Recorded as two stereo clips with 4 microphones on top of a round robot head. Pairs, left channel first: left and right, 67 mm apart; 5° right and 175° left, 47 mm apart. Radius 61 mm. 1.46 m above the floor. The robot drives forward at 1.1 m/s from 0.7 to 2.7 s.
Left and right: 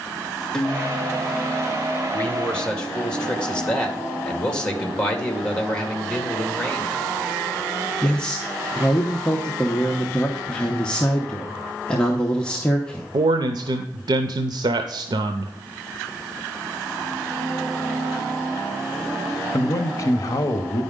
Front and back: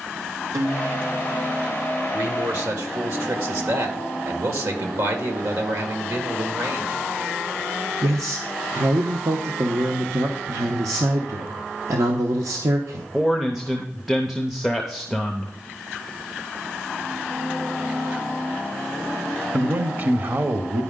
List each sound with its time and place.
0.5 s a guitar: 170° left, 1.5 m; by 1.6 s 175° left, 2.5 m
2.1 s a man speaking: 160° left, 1.5 m; by 7.0 s 165° left, 2 m
8.0 s a man speaking: 165° left, 0.8 m
13.1 s a man speaking: 100° right, 0.6 m
19.5 s a man speaking: 130° left, 0.8 m